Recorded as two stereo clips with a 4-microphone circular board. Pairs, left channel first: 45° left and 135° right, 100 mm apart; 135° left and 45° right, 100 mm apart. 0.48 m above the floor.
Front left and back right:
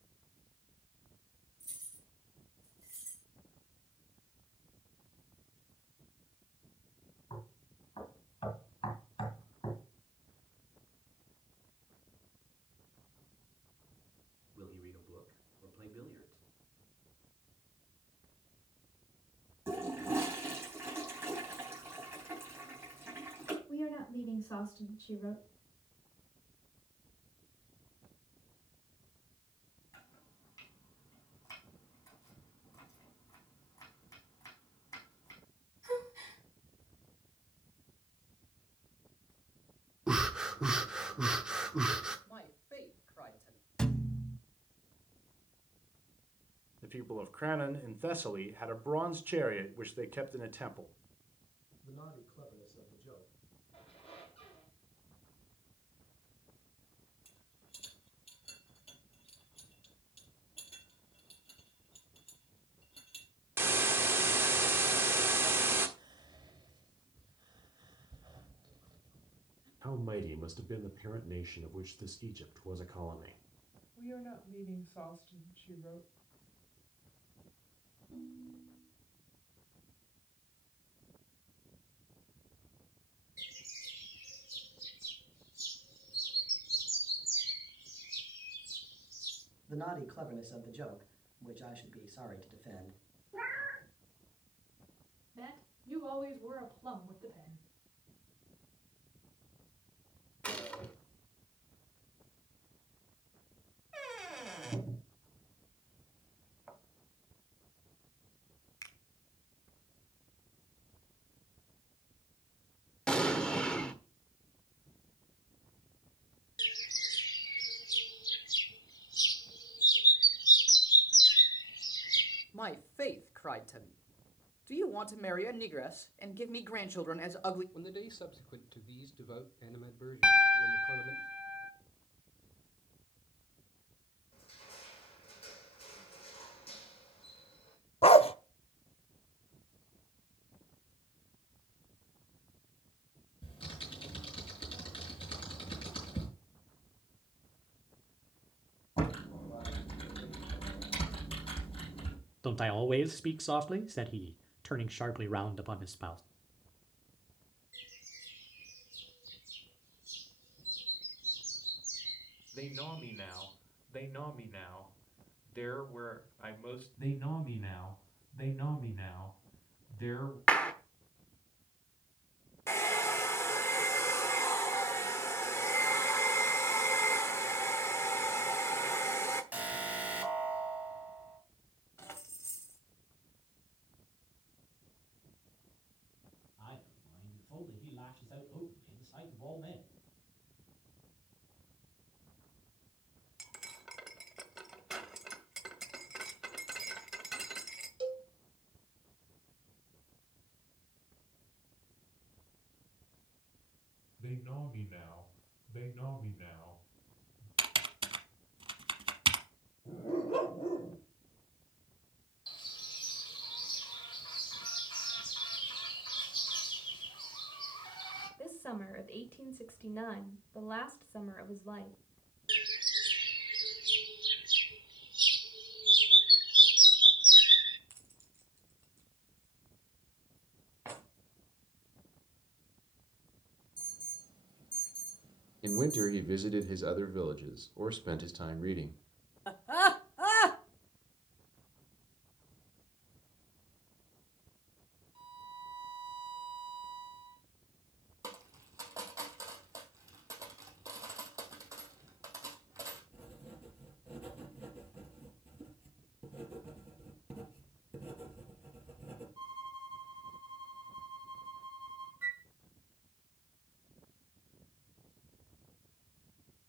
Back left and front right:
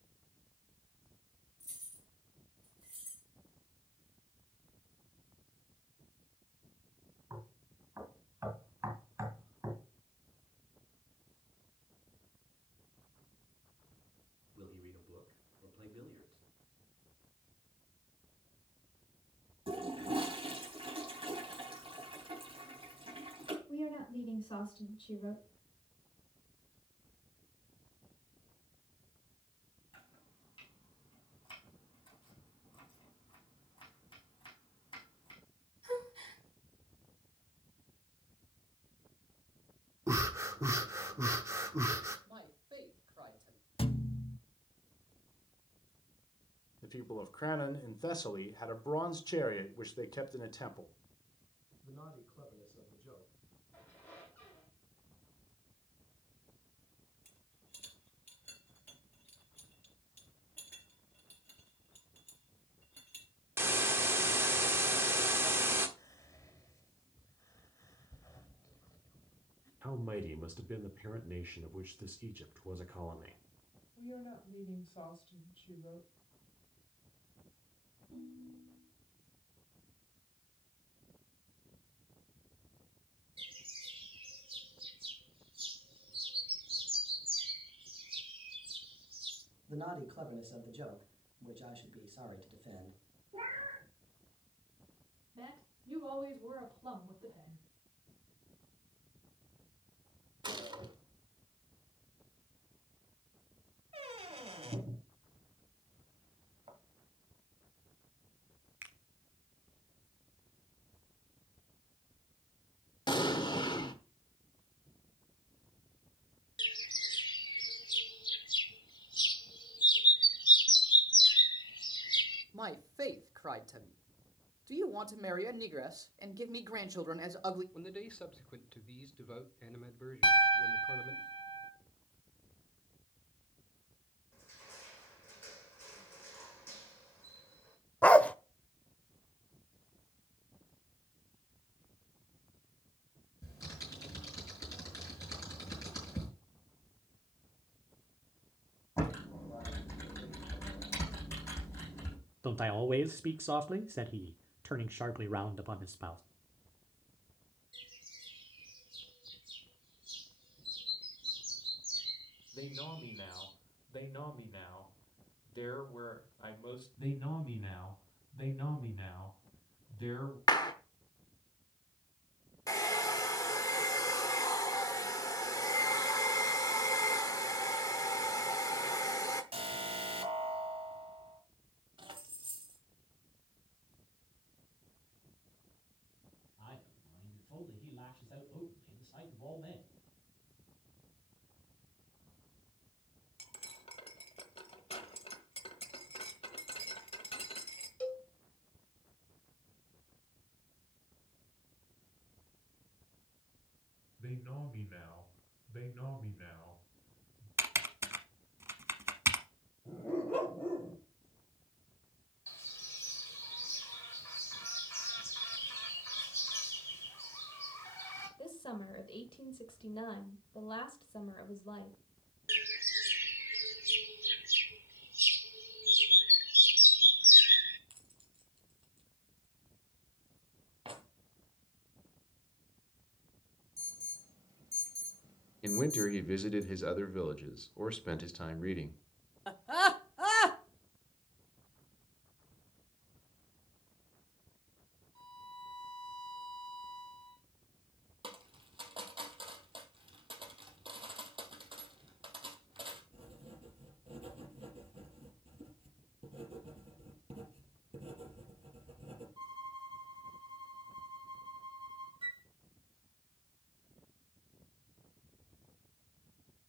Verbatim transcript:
Will he read a book or play billiards? We are not leaving Sawston, she wrote. My faith, cried Tally. The people of Crannon in Thessaly had a bronze chariot which they kept in a temple. The naughty cleverness of the joke. How mighty must have been the parent nation of which this Egypt was a colony. We are not leaving Sawston, she wrote. The naughty cleverness of the joke, which I should be sorry to defend. Matt, you always were a plum with the pen. My faith, cried Tally. Do you want to marry a negress and give me grandchildren as ugly— When the day subsequent to these devout animadversions, when the Parliament— Don't I always speak softly? Said he, turning sharply round upon his spouse. They gnaw me now, they gnaw me now, there where I most— They gnaw me now, they gnaw me now, there— He lashes out openly in the sight of all men. They gnaw me now, they gnaw me now. Summer of eighteen sixty-nine, the last summer of his life. In winter, he visited his other villages or spent his time reading.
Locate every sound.
1.6 s keys jangling: 90° right, 3 m; by 3.2 s 75° right, 3.5 m
7.3 s knocking: 15° left, 3 m
14.5 s a man speaking: 70° right, 5 m
19.7 s a toilet flushing: 70° right, 3 m
23.7 s a woman speaking: 95° left, 4.5 m
29.9 s chopping: 100° left, 5.5 m
35.8 s a gasp: 75° right, 4.5 m
40.1 s breathing: 60° right, 1.2 m
42.3 s a man speaking: 20° right, 2.5 m
43.8 s a thud: 125° left, 0.5 m
46.8 s a man speaking: 160° left, 1.2 m
51.8 s a man speaking: 60° left, 5.5 m
53.7 s a squeak: 65° left, 5.5 m
57.2 s a rattle: 65° left, 4.5 m
63.6 s a hiss: 90° right, 1.3 m
66.0 s whispering: 170° right, 1.8 m
69.8 s a man speaking: 105° right, 1.2 m
74.0 s a woman speaking: 115° left, 3 m
78.1 s a ringtone: 80° right, 4.5 m
83.4 s a bird: 75° right, 4.5 m
89.7 s a man speaking: 60° right, 3.5 m
93.3 s a cat meowing: 55° right, 1.8 m
95.3 s a woman speaking: 80° right, 3.5 m
100.4 s a gunshot: 30° right, 1.5 m
103.9 s a squeak: 50° right, 1.3 m
108.8 s a finger snap: 15° left, 1.3 m
113.1 s an explosion: 125° left, 1.2 m
116.6 s a bird: 95° left, 0.6 m
122.5 s a man speaking: 10° right, 0.9 m
127.7 s a man speaking: 60° left, 1.1 m
130.2 s a piano: 145° left, 1.0 m
134.3 s crushing: 65° left, 6 m
138.0 s a dog barking: 60° left, 0.5 m
143.4 s typing on a keyboard: 80° left, 5.5 m
149.0 s typing on a keyboard: 70° left, 6 m
152.4 s a man speaking: 50° right, 0.7 m
157.7 s a bird: 75° right, 2.5 m
162.5 s a man speaking: 120° left, 2 m
167.0 s a man speaking: 105° left, 4 m
170.5 s a clap: 120° left, 1.1 m
172.7 s a hair dryer: 95° left, 1.0 m
179.5 s an alarm: 60° right, 1.9 m
182.0 s keys jangling: 20° right, 1.5 m
186.6 s a man speaking: 100° left, 4.5 m
193.4 s cutlery clinking: 140° left, 1.2 m
198.0 s a cowbell: 150° right, 2 m
204.2 s a man speaking: 60° left, 6.5 m
207.6 s typing on a keyboard: 110° right, 0.8 m
209.8 s a dog barking: 60° left, 5.5 m
212.5 s a bird: 75° left, 2 m
218.4 s a woman speaking: 110° left, 1.8 m
222.5 s a bird: 105° right, 0.7 m
227.9 s keys jangling: 70° right, 2.5 m
233.8 s an alarm: 100° right, 2.5 m
235.6 s a man speaking: 145° right, 1.1 m
239.5 s a scream: 60° left, 1.1 m
245.2 s a violin: straight behind, 1.2 m
248.2 s a dropped coin: 75° right, 2 m
253.1 s writing: 65° right, 3.5 m
259.4 s a violin: 90° right, 1.3 m
262.2 s a flute: 65° right, 0.7 m